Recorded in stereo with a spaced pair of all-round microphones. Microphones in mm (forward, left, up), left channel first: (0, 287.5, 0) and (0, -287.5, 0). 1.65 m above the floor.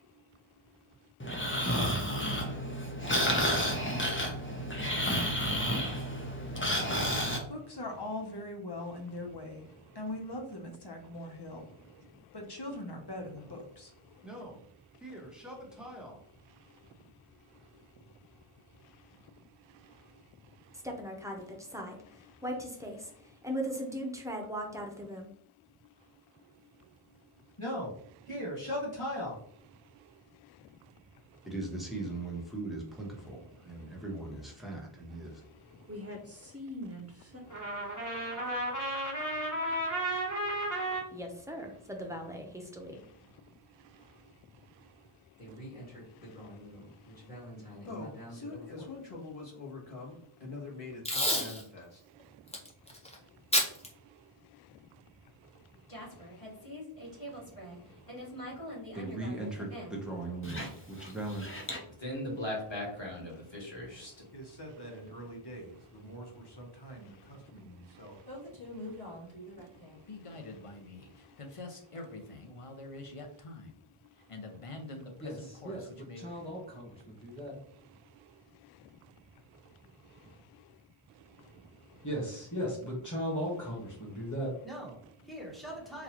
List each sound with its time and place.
1.2 s snoring: 20° left (ahead or behind), 0.5 m
7.5 s a woman speaking: 45° left (ahead or behind), 0.8 m
14.2 s a man speaking: centre (ahead or behind), 0.8 m
20.7 s a woman speaking: 5° right (ahead or behind), 0.6 m
27.6 s a man speaking: 60° left (ahead or behind), 1.5 m
31.4 s a man speaking: centre (ahead or behind), 0.9 m
35.9 s a woman speaking: 25° right (ahead or behind), 0.6 m
37.5 s a trumpet: 30° left (ahead or behind), 0.8 m
41.1 s a woman speaking: 5° right (ahead or behind), 0.5 m
45.4 s a man speaking: 85° left, 2 m
47.9 s a man speaking: 80° left, 1.2 m
51.0 s tape being pulled: 10° left (ahead or behind), 0.6 m
55.9 s a woman speaking: 65° left (ahead or behind), 2.0 m
59.0 s a man speaking: centre (ahead or behind), 0.7 m
60.4 s a squeak: 25° left (ahead or behind), 0.6 m
61.9 s a man speaking: 50° left (ahead or behind), 1.2 m
64.3 s a man speaking: 45° left (ahead or behind), 0.9 m
68.3 s a woman speaking: 85° left, 2 m
70.1 s a man speaking: 65° left (ahead or behind), 0.8 m
75.2 s a man speaking: 20° left (ahead or behind), 1.1 m
82.0 s a man speaking: 30° left (ahead or behind), 1.0 m
84.6 s a man speaking: centre (ahead or behind), 1.0 m